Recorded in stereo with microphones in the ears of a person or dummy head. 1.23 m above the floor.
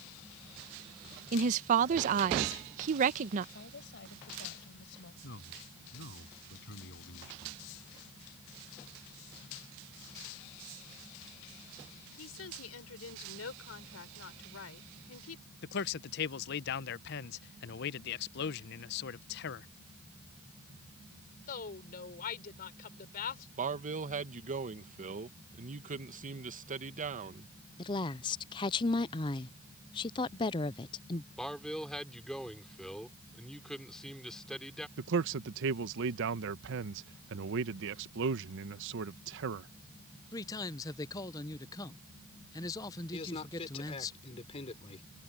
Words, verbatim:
In his father's eyes, he recognized... No, no, return the old English. He says he entered into no contract not to write, and keep... The clerks at the tables laid down their pens and awaited the explosion in a sort of terror. Oh, no, I did not come to Bath. Barville had you going, Phil, and you couldn't seem to steady down. At last, catching my eye, she thought better of it, and... Barville had you going, Phil, and you couldn't seem to steady down. The clerks at the tables laid down their pens and awaited the explosion in a sort of terror. Three times have they called on you to come, and as often did you forget to answer. He is not fit to act independently.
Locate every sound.
1.3 s a woman speaking: 45° right (ahead or behind)
3.5 s a woman speaking: 65° left (ahead or behind)
5.2 s a man speaking: 65° left (ahead or behind)
12.2 s a woman speaking: 80° left
15.6 s a man speaking: 60° left (ahead or behind)
21.5 s a woman speaking: 50° left (ahead or behind)
23.6 s a man speaking: 40° right (ahead or behind)
27.8 s a woman speaking: 25° left (ahead or behind)
31.4 s a man speaking: centre (ahead or behind)
35.0 s a man speaking: 70° right (ahead or behind)
40.3 s a man speaking: 20° left (ahead or behind)
43.1 s a man speaking: 35° left (ahead or behind)